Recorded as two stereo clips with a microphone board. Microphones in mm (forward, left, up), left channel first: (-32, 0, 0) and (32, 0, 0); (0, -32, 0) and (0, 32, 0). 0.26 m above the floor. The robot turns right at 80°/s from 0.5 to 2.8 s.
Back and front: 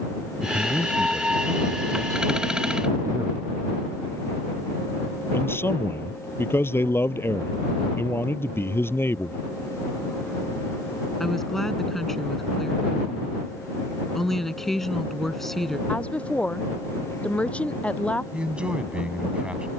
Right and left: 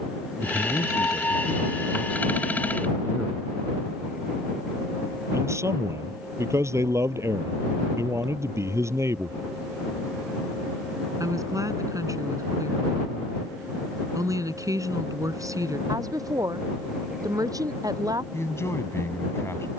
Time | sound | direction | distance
0.4 | a man speaking | 150° right | ?
5.3 | a man speaking | 130° left | ?
11.2 | a woman speaking | 95° left | ?
15.9 | a woman speaking | 110° left | ?
18.3 | a man speaking | 70° right | ?